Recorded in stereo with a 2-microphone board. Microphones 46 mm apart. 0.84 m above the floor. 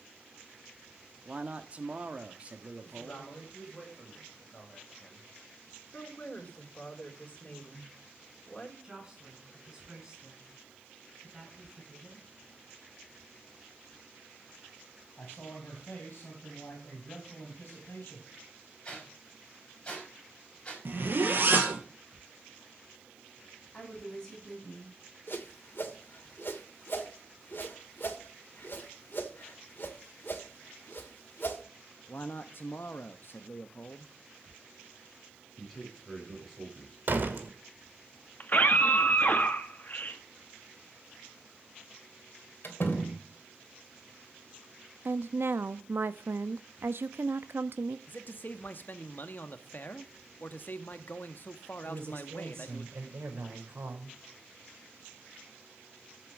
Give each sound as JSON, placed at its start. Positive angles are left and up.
{"t": 1.2, "sound": "a man speaking", "side_deg": -30, "distance_m": 1.3}
{"t": 2.8, "sound": "a man speaking", "side_deg": 35, "distance_m": 5.0}
{"t": 5.9, "sound": "a woman speaking", "side_deg": 30, "distance_m": 3.5}
{"t": 8.8, "sound": "a woman speaking", "side_deg": -15, "distance_m": 8.0}
{"t": 15.2, "sound": "a man speaking", "side_deg": 60, "distance_m": 4.0}
{"t": 18.9, "sound": "a whoosh", "side_deg": 25, "distance_m": 6.0}
{"t": 20.9, "sound": "a zipper", "side_deg": -50, "distance_m": 3.0}
{"t": 23.7, "sound": "a woman speaking", "side_deg": 15, "distance_m": 6.0}
{"t": 25.3, "sound": "a whoosh", "side_deg": 55, "distance_m": 2.5}
{"t": 32.1, "sound": "a man speaking", "side_deg": 55, "distance_m": 0.9}
{"t": 35.6, "sound": "a man speaking", "side_deg": 5, "distance_m": 8.5}
{"t": 37.1, "sound": "a door slam", "side_deg": -50, "distance_m": 1.7}
{"t": 38.4, "sound": "a scream", "side_deg": 45, "distance_m": 1.8}
{"t": 42.6, "sound": "a door slam", "side_deg": 50, "distance_m": 2.5}
{"t": 45.0, "sound": "a woman speaking", "side_deg": -60, "distance_m": 0.9}
{"t": 48.1, "sound": "a man speaking", "side_deg": 45, "distance_m": 1.1}
{"t": 51.9, "sound": "a man speaking", "side_deg": -60, "distance_m": 4.0}